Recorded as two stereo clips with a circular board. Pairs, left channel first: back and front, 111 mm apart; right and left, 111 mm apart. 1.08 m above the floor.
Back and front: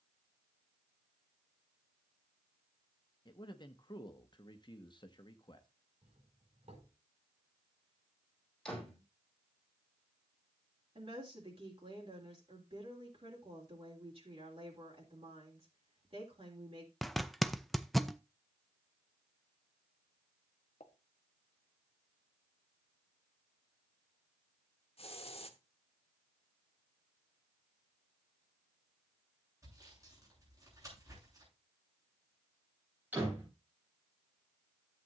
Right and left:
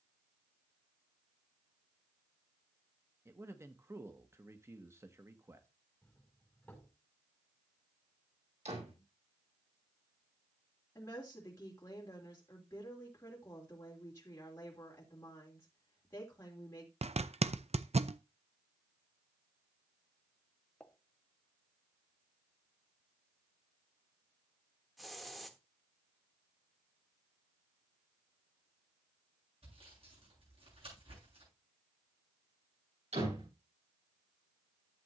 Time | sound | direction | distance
3.2 | a man speaking | 150° left | 1.2 m
6.0 | a doorbell | 10° right | 5 m
8.7 | a door slam | 95° left | 3.5 m
10.9 | a woman speaking | 25° right | 3 m
17.0 | a zipper | 90° left | 0.5 m
20.8 | a pop | 170° right | 1.1 m
25.0 | a hiss | straight behind | 1.0 m
29.6 | sawing | 60° left | 8 m
33.1 | a door slam | 75° left | 9.5 m